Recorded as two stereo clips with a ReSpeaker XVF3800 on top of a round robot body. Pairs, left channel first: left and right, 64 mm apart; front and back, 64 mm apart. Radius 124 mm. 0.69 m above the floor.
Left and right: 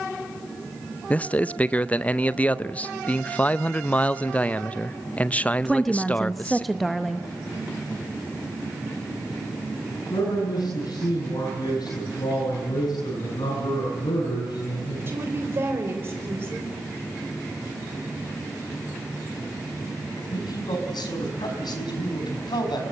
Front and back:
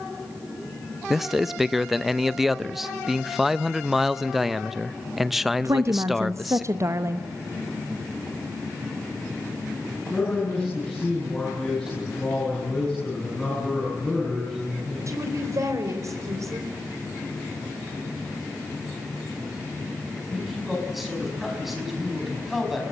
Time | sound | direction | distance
1.1 | a man speaking | 100° left | 0.7 m
5.6 | a woman speaking | 175° left | 0.9 m
10.1 | a man speaking | 80° left | 9.5 m
15.1 | a woman speaking | 145° right | 4 m
20.1 | a man speaking | 90° left | 5 m